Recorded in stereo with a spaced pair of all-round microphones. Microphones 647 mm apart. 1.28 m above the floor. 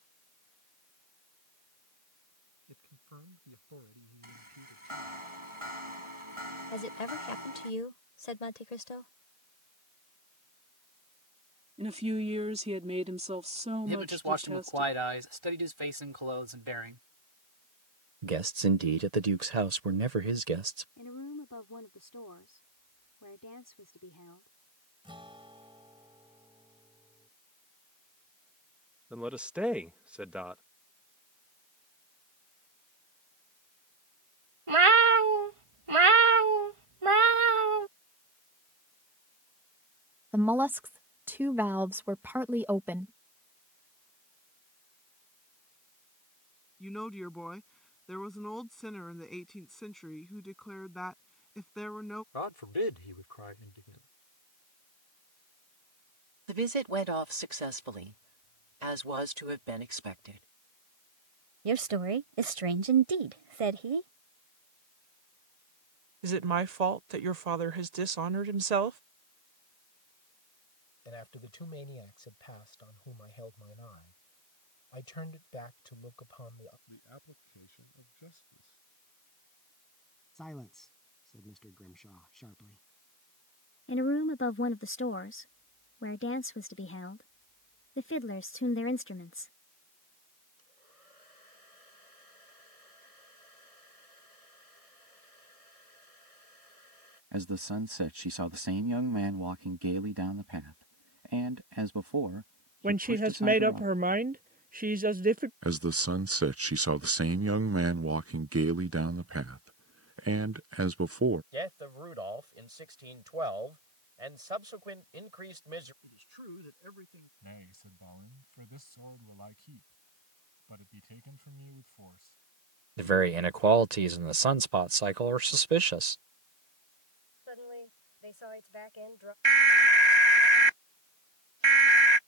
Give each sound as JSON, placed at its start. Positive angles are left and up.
{"t": 2.7, "sound": "a man speaking", "side_deg": -55}
{"t": 4.2, "sound": "a chime", "side_deg": -50}
{"t": 6.7, "sound": "a woman speaking", "side_deg": 75}
{"t": 11.8, "sound": "a woman speaking", "side_deg": -10}
{"t": 13.9, "sound": "a man speaking", "side_deg": -45}
{"t": 18.2, "sound": "a man speaking", "side_deg": -75}
{"t": 21.0, "sound": "a woman speaking", "side_deg": 30}
{"t": 25.0, "sound": "a guitar", "side_deg": -5}
{"t": 29.1, "sound": "a man speaking", "side_deg": 0}
{"t": 34.7, "sound": "a cat meowing", "side_deg": -50}
{"t": 40.3, "sound": "a woman speaking", "side_deg": -5}
{"t": 46.8, "sound": "a woman speaking", "side_deg": 0}
{"t": 52.3, "sound": "a man speaking", "side_deg": 60}
{"t": 56.5, "sound": "a woman speaking", "side_deg": -85}
{"t": 61.6, "sound": "a woman speaking", "side_deg": -60}
{"t": 66.2, "sound": "a woman speaking", "side_deg": -80}
{"t": 71.0, "sound": "a man speaking", "side_deg": 75}
{"t": 76.9, "sound": "a man speaking", "side_deg": 50}
{"t": 80.3, "sound": "a man speaking", "side_deg": 0}
{"t": 83.9, "sound": "a woman speaking", "side_deg": 20}
{"t": 90.6, "sound": "a hair dryer", "side_deg": -60}
{"t": 97.3, "sound": "a man speaking", "side_deg": -35}
{"t": 102.8, "sound": "a woman speaking", "side_deg": -15}
{"t": 105.6, "sound": "a man speaking", "side_deg": -25}
{"t": 111.5, "sound": "a man speaking", "side_deg": -70}
{"t": 116.0, "sound": "a man speaking", "side_deg": -75}
{"t": 117.4, "sound": "a man speaking", "side_deg": -35}
{"t": 123.0, "sound": "a man speaking", "side_deg": -85}
{"t": 127.5, "sound": "a woman speaking", "side_deg": 45}
{"t": 129.4, "sound": "an alarm", "side_deg": -40}